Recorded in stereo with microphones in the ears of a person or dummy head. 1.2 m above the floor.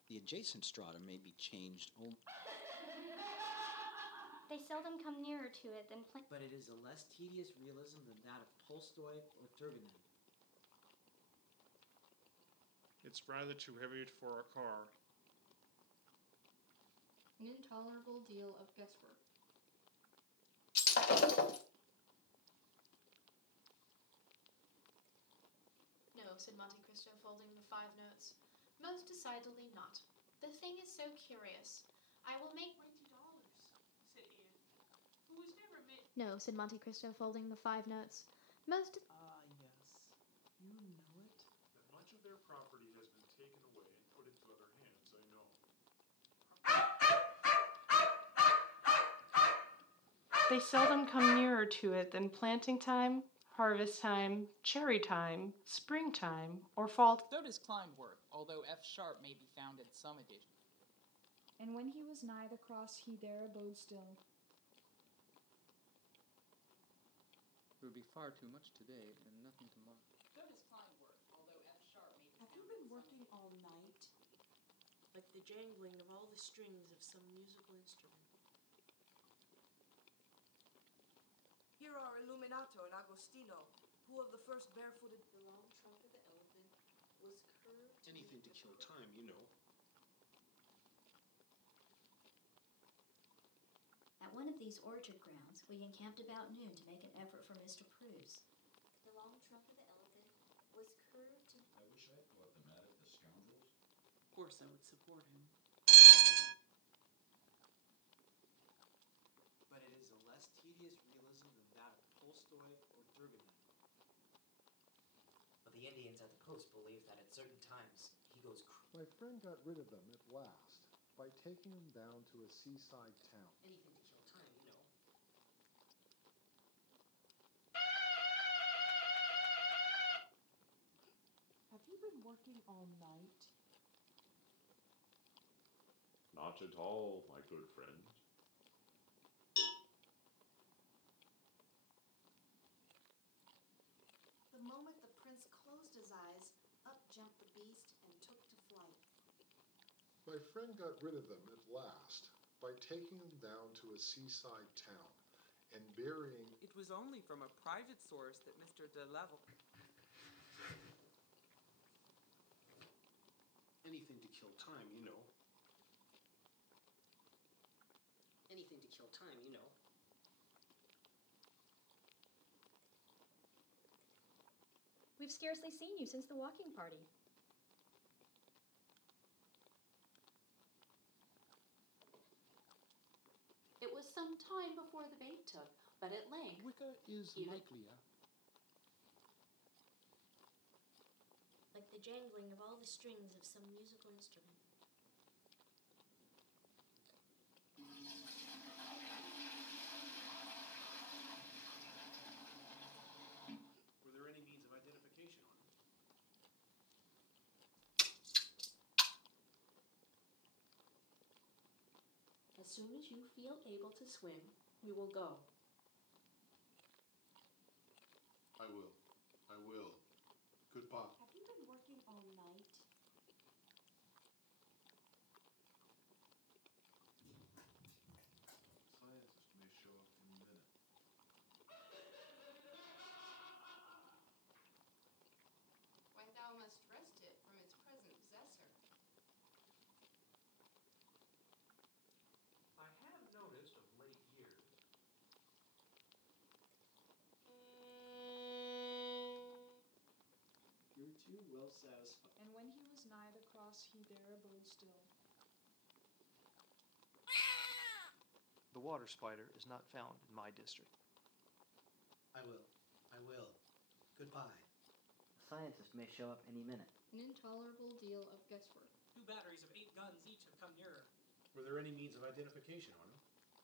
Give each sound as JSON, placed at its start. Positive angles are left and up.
{"t": 0.1, "sound": "a man speaking", "side_deg": 30, "distance_m": 0.6}
{"t": 2.3, "sound": "laughter", "side_deg": -10, "distance_m": 1.6}
{"t": 4.5, "sound": "a woman speaking", "side_deg": 10, "distance_m": 2.0}
{"t": 6.3, "sound": "a man speaking", "side_deg": 60, "distance_m": 1.5}
{"t": 13.0, "sound": "a man speaking", "side_deg": -50, "distance_m": 0.6}
{"t": 17.4, "sound": "a woman speaking", "side_deg": -65, "distance_m": 1.2}
{"t": 20.8, "sound": "breaking glass", "side_deg": 55, "distance_m": 2.5}
{"t": 26.1, "sound": "a woman speaking", "side_deg": 70, "distance_m": 3.5}
{"t": 32.8, "sound": "a woman speaking", "side_deg": 70, "distance_m": 8.0}
{"t": 36.2, "sound": "a woman speaking", "side_deg": 55, "distance_m": 0.5}
{"t": 39.1, "sound": "a woman speaking", "side_deg": 30, "distance_m": 1.9}
{"t": 41.7, "sound": "a man speaking", "side_deg": 80, "distance_m": 3.5}
{"t": 46.6, "sound": "a dog barking", "side_deg": 75, "distance_m": 4.0}
{"t": 50.5, "sound": "a woman speaking", "side_deg": 10, "distance_m": 1.2}
{"t": 57.3, "sound": "a woman speaking", "side_deg": -20, "distance_m": 0.6}
{"t": 61.6, "sound": "a woman speaking", "side_deg": -30, "distance_m": 0.7}
{"t": 67.8, "sound": "a man speaking", "side_deg": -25, "distance_m": 0.8}
{"t": 70.3, "sound": "a woman speaking", "side_deg": 80, "distance_m": 8.0}
{"t": 72.4, "sound": "a woman speaking", "side_deg": 60, "distance_m": 1.6}
{"t": 75.1, "sound": "a woman speaking", "side_deg": -65, "distance_m": 1.0}
{"t": 81.8, "sound": "a woman speaking", "side_deg": 75, "distance_m": 1.9}
{"t": 85.3, "sound": "a woman speaking", "side_deg": 70, "distance_m": 4.0}
{"t": 88.1, "sound": "a man speaking", "side_deg": 40, "distance_m": 2.0}
{"t": 94.2, "sound": "a woman speaking", "side_deg": 80, "distance_m": 2.0}
{"t": 99.0, "sound": "a woman speaking", "side_deg": 70, "distance_m": 5.0}
{"t": 101.7, "sound": "a man speaking", "side_deg": 80, "distance_m": 6.5}
{"t": 104.3, "sound": "a woman speaking", "side_deg": -55, "distance_m": 0.9}
{"t": 105.9, "sound": "a bell", "side_deg": -70, "distance_m": 1.1}
{"t": 109.7, "sound": "a man speaking", "side_deg": 60, "distance_m": 2.5}
{"t": 115.7, "sound": "a man speaking", "side_deg": 85, "distance_m": 4.5}
{"t": 118.9, "sound": "a man speaking", "side_deg": 20, "distance_m": 0.6}
{"t": 123.6, "sound": "a man speaking", "side_deg": 80, "distance_m": 6.0}
{"t": 127.7, "sound": "a scream", "side_deg": 70, "distance_m": 4.5}
{"t": 131.7, "sound": "a woman speaking", "side_deg": -15, "distance_m": 1.2}
{"t": 136.3, "sound": "a man speaking", "side_deg": 40, "distance_m": 1.3}
{"t": 139.6, "sound": "a cowbell", "side_deg": 55, "distance_m": 3.0}
{"t": 144.5, "sound": "a woman speaking", "side_deg": 75, "distance_m": 3.5}
{"t": 150.3, "sound": "a man speaking", "side_deg": -10, "distance_m": 1.7}
{"t": 156.6, "sound": "a woman speaking", "side_deg": 65, "distance_m": 0.9}
{"t": 159.5, "sound": "a crack", "side_deg": 60, "distance_m": 7.0}
{"t": 163.8, "sound": "a man speaking", "side_deg": 50, "distance_m": 1.7}
{"t": 168.5, "sound": "a man speaking", "side_deg": 60, "distance_m": 3.0}
{"t": 175.2, "sound": "a woman speaking", "side_deg": 15, "distance_m": 1.3}
{"t": 182.0, "sound": "a squeak", "side_deg": 5, "distance_m": 1.8}
{"t": 183.8, "sound": "a woman speaking", "side_deg": -15, "distance_m": 2.0}
{"t": 186.6, "sound": "a man speaking", "side_deg": 20, "distance_m": 0.6}
{"t": 191.7, "sound": "a woman speaking", "side_deg": -60, "distance_m": 1.0}
{"t": 197.8, "sound": "a toilet flushing", "side_deg": 10, "distance_m": 1.6}
{"t": 204.0, "sound": "a man speaking", "side_deg": 85, "distance_m": 3.0}
{"t": 207.8, "sound": "a splash", "side_deg": 5, "distance_m": 1.4}
{"t": 212.6, "sound": "a woman speaking", "side_deg": 30, "distance_m": 2.0}
{"t": 218.6, "sound": "a man speaking", "side_deg": 40, "distance_m": 2.0}
{"t": 221.2, "sound": "a woman speaking", "side_deg": -35, "distance_m": 2.0}
{"t": 227.2, "sound": "running footsteps", "side_deg": 80, "distance_m": 6.0}
{"t": 228.9, "sound": "a man speaking", "side_deg": 80, "distance_m": 7.0}
{"t": 231.7, "sound": "laughter", "side_deg": 60, "distance_m": 6.5}
{"t": 236.1, "sound": "a woman speaking", "side_deg": 65, "distance_m": 4.0}
{"t": 242.8, "sound": "a man speaking", "side_deg": 40, "distance_m": 3.0}
{"t": 247.5, "sound": "a violin", "side_deg": 70, "distance_m": 2.0}
{"t": 250.9, "sound": "a man speaking", "side_deg": 80, "distance_m": 7.5}
{"t": 252.4, "sound": "a woman speaking", "side_deg": 0, "distance_m": 1.8}
{"t": 257.3, "sound": "a baby crying", "side_deg": 25, "distance_m": 0.9}
{"t": 258.7, "sound": "a man speaking", "side_deg": 5, "distance_m": 0.5}
{"t": 262.3, "sound": "a man speaking", "side_deg": 75, "distance_m": 3.0}
{"t": 265.4, "sound": "a man speaking", "side_deg": -5, "distance_m": 1.0}
{"t": 267.1, "sound": "a woman speaking", "side_deg": 60, "distance_m": 1.2}
{"t": 269.1, "sound": "a man speaking", "side_deg": 80, "distance_m": 2.5}
{"t": 271.5, "sound": "a man speaking", "side_deg": -60, "distance_m": 1.1}